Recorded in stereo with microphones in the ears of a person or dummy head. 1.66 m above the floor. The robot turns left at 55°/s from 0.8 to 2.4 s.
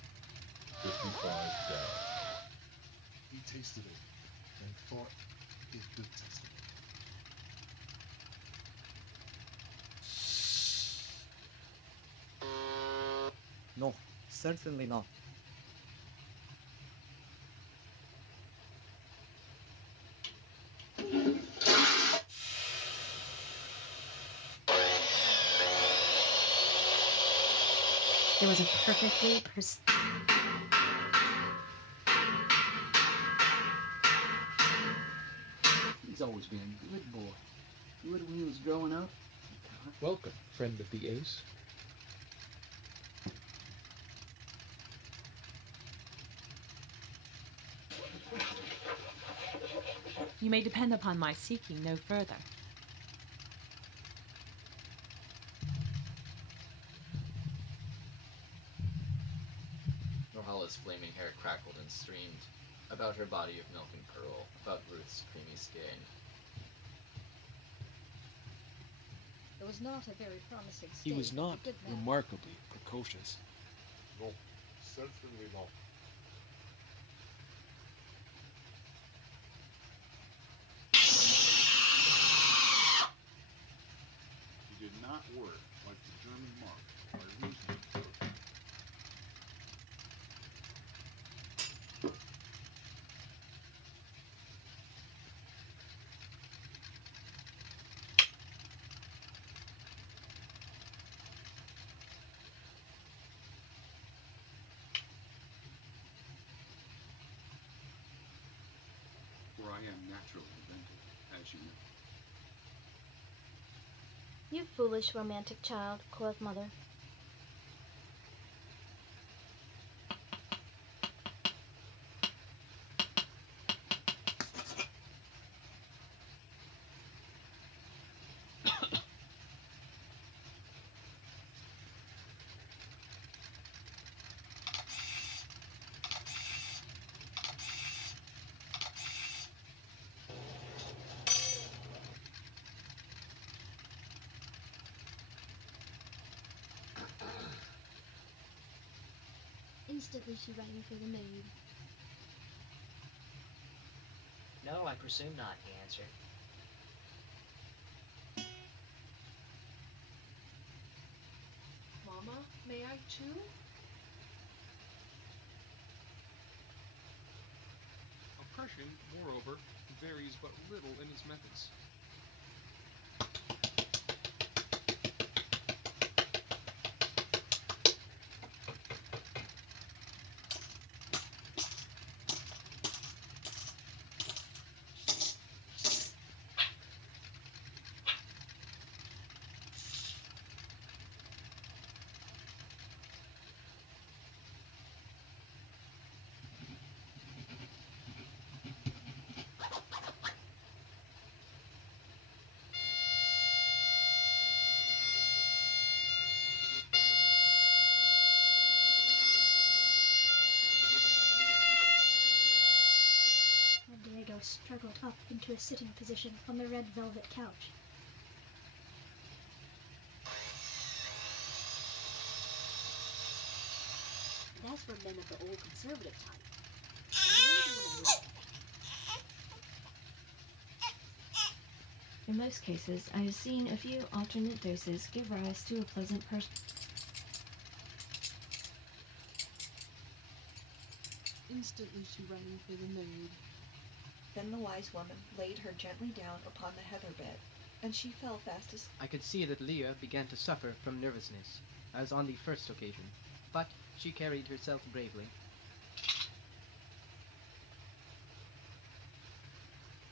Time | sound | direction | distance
0.8 | a man speaking | 115° right | 2.0 m
3.3 | a man speaking | 75° left (ahead or behind) | 1.7 m
10.0 | a hiss | 40° left (ahead or behind) | 2 m
12.4 | a buzzer | 60° right (ahead or behind) | 0.5 m
13.8 | a man speaking | 45° right (ahead or behind) | 0.5 m
20.2 | a toilet flushing | 75° left (ahead or behind) | 2 m
22.3 | frying | 40° left (ahead or behind) | 2.5 m
24.7 | sawing | 25° left (ahead or behind) | 0.5 m
28.4 | a woman speaking | 55° left (ahead or behind) | 1.1 m
29.9 | hammering | 35° left (ahead or behind) | 1.2 m
36.0 | a man speaking | 20° right (ahead or behind) | 0.9 m
40.0 | a woman speaking | 5° right (ahead or behind) | 0.7 m
43.2 | an explosion | 30° right (ahead or behind) | 0.8 m
47.9 | dishes clattering | 65° left (ahead or behind) | 1.7 m
50.4 | a woman speaking | 50° right (ahead or behind) | 0.5 m
55.6 | an explosion | 20° left (ahead or behind) | 0.8 m
60.3 | a man speaking | 80° left | 2.5 m
66.3 | running footsteps | 25° left (ahead or behind) | 2.5 m
69.6 | a woman speaking | 55° left (ahead or behind) | 1.1 m
71.0 | a man speaking | 30° left (ahead or behind) | 0.5 m
74.1 | a man speaking | 50° left (ahead or behind) | 3 m
80.9 | a scream | 75° left (ahead or behind) | 0.9 m
84.7 | a man speaking | 35° right (ahead or behind) | 1.1 m
87.1 | knocking | 15° left (ahead or behind) | 1.0 m
91.6 | a clunk | 40° right (ahead or behind) | 1.0 m
98.2 | breaking glass | 40° left (ahead or behind) | 3.5 m
104.9 | breaking glass | 40° left (ahead or behind) | 3 m
109.6 | a man speaking | 80° left | 3 m
114.5 | a woman speaking | 10° right (ahead or behind) | 0.9 m
120.1 | tapping | 30° left (ahead or behind) | 1.0 m
124.4 | writing | 45° left (ahead or behind) | 0.7 m
128.6 | a cough | 20° left (ahead or behind) | 1.5 m
134.7 | a camera shutter | 25° left (ahead or behind) | 2.0 m
140.3 | cutlery clinking | 60° left (ahead or behind) | 3.5 m
146.9 | throat clearing | 50° left (ahead or behind) | 3 m
149.9 | a woman speaking | 75° left (ahead or behind) | 1.6 m
154.6 | a man speaking | 75° left (ahead or behind) | 2.5 m
158.4 | a guitar | 40° right (ahead or behind) | 0.9 m
162.0 | a woman speaking | 55° left (ahead or behind) | 3.5 m
168.4 | a man speaking | 50° left (ahead or behind) | 0.9 m
173.2 | a clap | 45° left (ahead or behind) | 2.5 m
178.4 | knocking | 60° left (ahead or behind) | 3.5 m
180.5 | a dropped coin | 30° left (ahead or behind) | 3.5 m
186.6 | a whoosh | 25° left (ahead or behind) | 1.7 m
189.7 | a dropped coin | 5° left (ahead or behind) | 1.5 m
196.4 | writing | 35° left (ahead or behind) | 2.5 m
199.6 | a zipper | 65° left (ahead or behind) | 1.2 m
202.7 | a violin | 60° left (ahead or behind) | 1.3 m
206.9 | a violin | 70° left (ahead or behind) | 0.6 m
213.9 | a woman speaking | 80° left | 3 m
220.2 | sawing | 65° right (ahead or behind) | 1.3 m
224.6 | a woman speaking | 70° left (ahead or behind) | 3 m
227.1 | a baby crying | 15° left (ahead or behind) | 1.5 m
232.3 | a woman speaking | 40° left (ahead or behind) | 1.1 m
236.6 | a clink | 35° left (ahead or behind) | 3.5 m
241.5 | a woman speaking | 75° right (ahead or behind) | 0.6 m
244.3 | a woman speaking | 40° left (ahead or behind) | 2 m
249.0 | a man speaking | 60° left (ahead or behind) | 1.0 m
256.0 | a rattle | 25° left (ahead or behind) | 1.0 m